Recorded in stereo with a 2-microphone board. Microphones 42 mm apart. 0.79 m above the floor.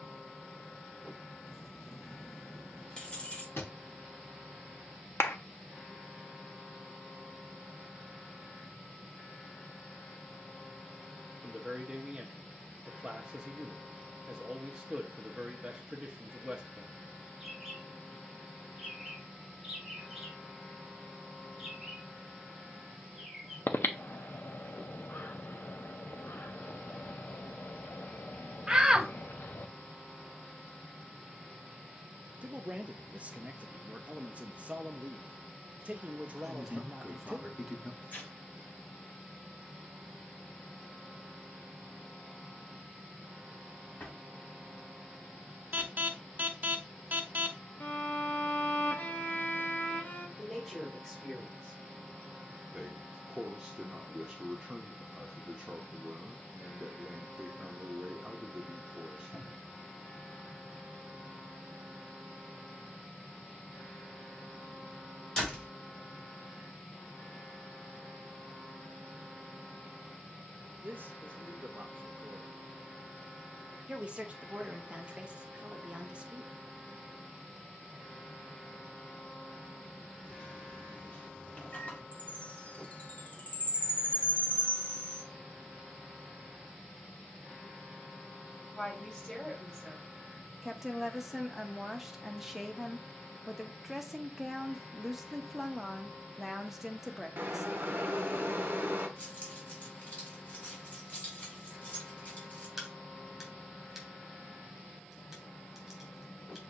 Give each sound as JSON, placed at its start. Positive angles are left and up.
{"t": 1.5, "sound": "keys jangling", "side_deg": -15, "distance_m": 1.4}
{"t": 3.6, "sound": "a thud", "side_deg": 70, "distance_m": 0.7}
{"t": 5.2, "sound": "a clap", "side_deg": 75, "distance_m": 0.5}
{"t": 11.4, "sound": "a man speaking", "side_deg": -15, "distance_m": 0.6}
{"t": 17.4, "sound": "a bird", "side_deg": -10, "distance_m": 2.0}
{"t": 23.7, "sound": "breathing", "side_deg": 65, "distance_m": 0.5}
{"t": 28.7, "sound": "a shout", "side_deg": -20, "distance_m": 0.7}
{"t": 32.4, "sound": "a man speaking", "side_deg": -35, "distance_m": 0.6}
{"t": 36.4, "sound": "a man speaking", "side_deg": -5, "distance_m": 1.1}
{"t": 38.0, "sound": "tearing paper", "side_deg": 40, "distance_m": 2.5}
{"t": 44.0, "sound": "a drawer", "side_deg": 50, "distance_m": 2.0}
{"t": 45.7, "sound": "an alarm", "side_deg": -50, "distance_m": 1.0}
{"t": 47.8, "sound": "a violin", "side_deg": 45, "distance_m": 0.7}
{"t": 50.4, "sound": "a man speaking", "side_deg": 10, "distance_m": 2.0}
{"t": 52.7, "sound": "a man speaking", "side_deg": -15, "distance_m": 0.8}
{"t": 59.3, "sound": "a cupboard door", "side_deg": 20, "distance_m": 0.9}
{"t": 65.4, "sound": "a door slam", "side_deg": 15, "distance_m": 2.5}
{"t": 70.8, "sound": "a man speaking", "side_deg": -50, "distance_m": 0.6}
{"t": 73.9, "sound": "a woman speaking", "side_deg": -30, "distance_m": 0.8}
{"t": 80.2, "sound": "a microwave", "side_deg": 30, "distance_m": 1.3}
{"t": 82.1, "sound": "a chime", "side_deg": 40, "distance_m": 0.9}
{"t": 88.7, "sound": "a woman speaking", "side_deg": 25, "distance_m": 4.0}
{"t": 90.6, "sound": "a woman speaking", "side_deg": -5, "distance_m": 0.7}
{"t": 97.4, "sound": "boiling", "side_deg": -60, "distance_m": 0.7}
{"t": 99.2, "sound": "keys jangling", "side_deg": 30, "distance_m": 3.0}
{"t": 102.8, "sound": "a crack", "side_deg": -5, "distance_m": 2.5}